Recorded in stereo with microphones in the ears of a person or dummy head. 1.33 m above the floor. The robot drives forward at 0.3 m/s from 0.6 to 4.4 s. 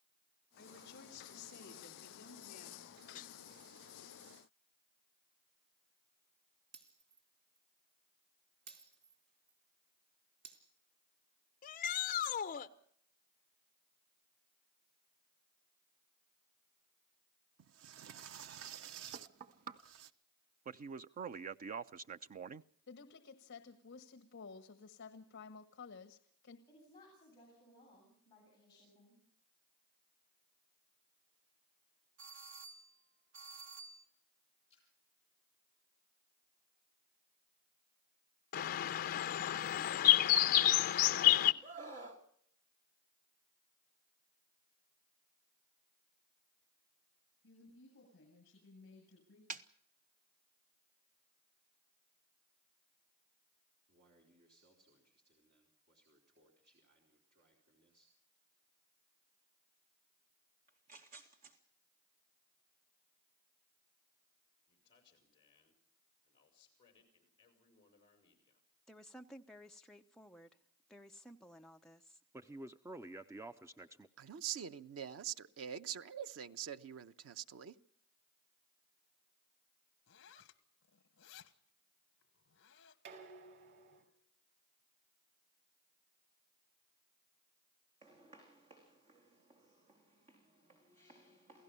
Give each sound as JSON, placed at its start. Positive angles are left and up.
{"t": 0.6, "sound": "a woman speaking", "side_deg": 60, "distance_m": 3.5}
{"t": 3.1, "sound": "a whoosh", "side_deg": 40, "distance_m": 0.6}
{"t": 6.7, "sound": "breaking glass", "side_deg": -45, "distance_m": 3.5}
{"t": 11.6, "sound": "a shout", "side_deg": 40, "distance_m": 1.0}
{"t": 17.6, "sound": "a sliding door", "side_deg": -70, "distance_m": 0.7}
{"t": 19.1, "sound": "knocking", "side_deg": -55, "distance_m": 1.3}
{"t": 20.6, "sound": "a man speaking", "side_deg": -40, "distance_m": 0.5}
{"t": 22.9, "sound": "a woman speaking", "side_deg": 65, "distance_m": 1.3}
{"t": 26.7, "sound": "a woman speaking", "side_deg": 20, "distance_m": 7.5}
{"t": 32.2, "sound": "a doorbell", "side_deg": -40, "distance_m": 3.0}
{"t": 34.7, "sound": "a splash", "side_deg": -10, "distance_m": 9.0}
{"t": 38.5, "sound": "a bird", "side_deg": 50, "distance_m": 0.7}
{"t": 41.6, "sound": "a scream", "side_deg": -35, "distance_m": 3.0}
{"t": 47.4, "sound": "a woman speaking", "side_deg": 65, "distance_m": 8.0}
{"t": 49.5, "sound": "a snare drum", "side_deg": -35, "distance_m": 0.7}
{"t": 53.9, "sound": "a man speaking", "side_deg": -45, "distance_m": 4.0}
{"t": 60.7, "sound": "tearing paper", "side_deg": -40, "distance_m": 2.5}
{"t": 64.7, "sound": "a man speaking", "side_deg": 30, "distance_m": 6.5}
{"t": 68.9, "sound": "a woman speaking", "side_deg": 5, "distance_m": 0.8}
{"t": 72.3, "sound": "a man speaking", "side_deg": -10, "distance_m": 0.5}
{"t": 74.2, "sound": "a man speaking", "side_deg": -75, "distance_m": 0.7}
{"t": 80.1, "sound": "a zipper", "side_deg": 65, "distance_m": 1.3}
{"t": 83.0, "sound": "dishes clattering", "side_deg": -80, "distance_m": 5.0}
{"t": 88.0, "sound": "footsteps", "side_deg": -25, "distance_m": 4.5}